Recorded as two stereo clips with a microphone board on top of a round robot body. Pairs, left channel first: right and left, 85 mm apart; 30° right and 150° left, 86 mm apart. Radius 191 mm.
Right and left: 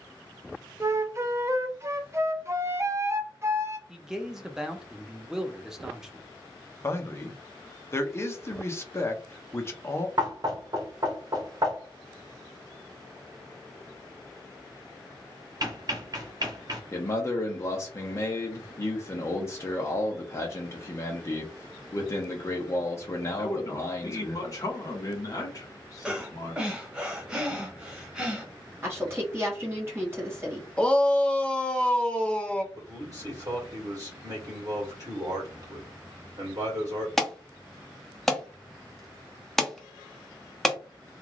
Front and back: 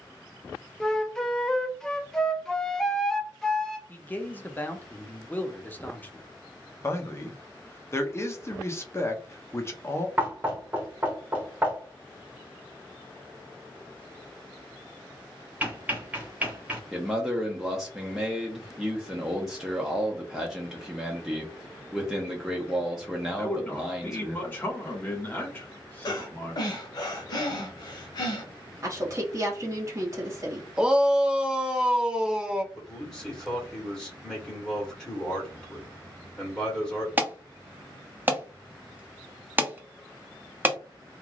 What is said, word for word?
He gazed about in bewildered astonishment. Finally, there is the respect which all... In Mother and Blossoming Maid, Youth and Oldster, all of the pageant of humanity within the great walls were now but lines. There would not be much harm in that, said Martin. I shall take the afternoon train to the city. Oh! But Lucy thought he was making love too ardently, and by those ardent...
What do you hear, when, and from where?
0.8 s a flute: 50° left, 0.7 m
3.9 s a man speaking: 15° left, 0.8 m
6.8 s a man speaking: 60° right, 1.0 m
10.2 s knocking: 80° left, 1.4 m
16.9 s a man speaking: 125° right, 0.9 m
23.4 s a man speaking: 90° right, 1.8 m
26.1 s breathing: 10° left, 0.5 m
28.8 s a woman speaking: 130° left, 1.6 m
30.8 s a shout: 145° right, 1.0 m
32.7 s a man speaking: 55° left, 1.7 m
37.2 s an alarm: 170° right, 1.1 m